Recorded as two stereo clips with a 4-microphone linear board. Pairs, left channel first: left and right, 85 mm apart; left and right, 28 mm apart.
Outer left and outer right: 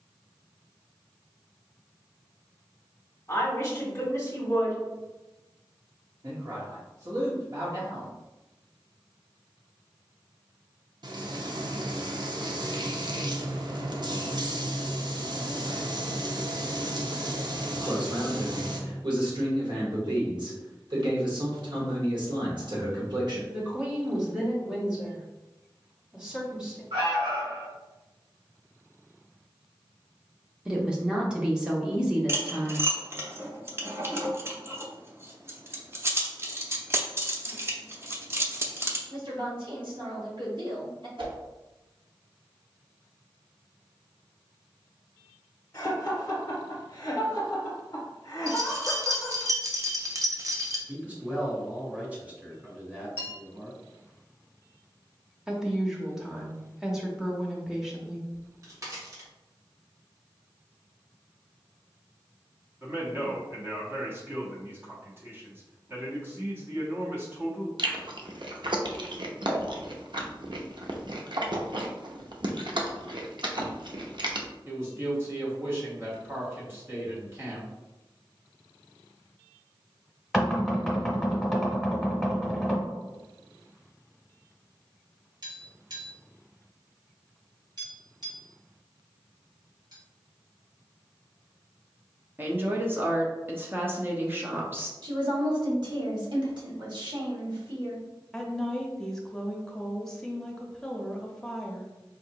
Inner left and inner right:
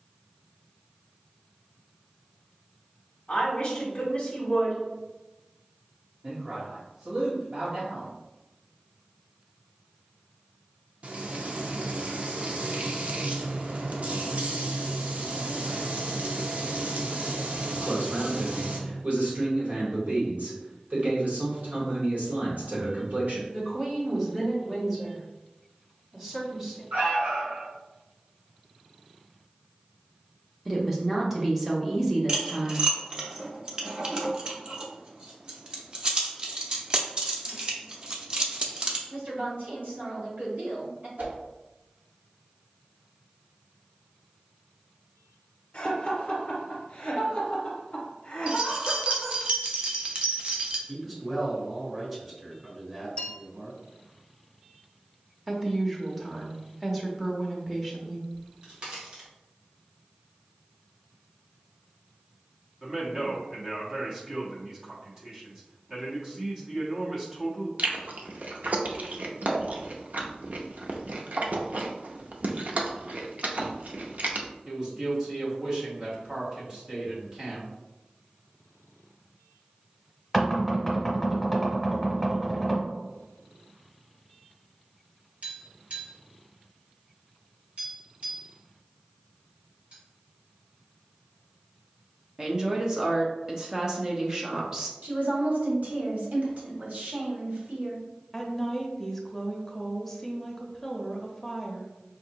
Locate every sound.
3.3 s a woman speaking: 35° left (ahead or behind), 1.5 m
6.2 s a man speaking: 40° right (ahead or behind), 1.1 m
11.0 s frying: 55° right (ahead or behind), 0.6 m
17.8 s a man speaking: 60° right (ahead or behind), 1.7 m
23.5 s a woman speaking: 10° right (ahead or behind), 1.7 m
26.9 s an alarm: 80° right, 1.8 m
30.6 s a woman speaking: 10° right (ahead or behind), 1.1 m
32.3 s cutlery clinking: 30° right (ahead or behind), 0.7 m
39.1 s a woman speaking: 70° right (ahead or behind), 1.9 m
41.2 s a whoosh: 75° right (ahead or behind), 0.9 m
45.7 s laughter: 45° left (ahead or behind), 1.4 m
48.5 s keys jangling: 40° right (ahead or behind), 0.6 m
50.9 s a man speaking: 15° right (ahead or behind), 1.4 m
53.2 s a bell: 25° left (ahead or behind), 1.2 m
55.5 s a woman speaking: 5° right (ahead or behind), 0.9 m
58.3 s a crack: 35° right (ahead or behind), 1.6 m
62.8 s a man speaking: 25° right (ahead or behind), 1.2 m
67.8 s chewing: 65° right (ahead or behind), 0.6 m
74.7 s a man speaking: 25° right (ahead or behind), 1.9 m
80.3 s knocking: centre (ahead or behind), 1.0 m
85.4 s tapping: 50° right (ahead or behind), 1.5 m
92.4 s a woman speaking: 25° right (ahead or behind), 0.7 m
95.0 s a woman speaking: 60° right (ahead or behind), 1.4 m
98.3 s a woman speaking: 5° left (ahead or behind), 0.8 m